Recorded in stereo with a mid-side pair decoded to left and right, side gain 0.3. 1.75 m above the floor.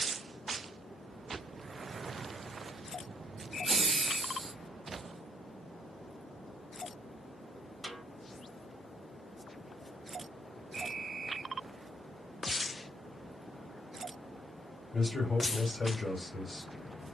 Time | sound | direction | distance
3.6 | laughter | 40° right | 0.6 m
7.8 | a snare drum | 20° right | 1.3 m
14.9 | a man speaking | 35° left | 1.7 m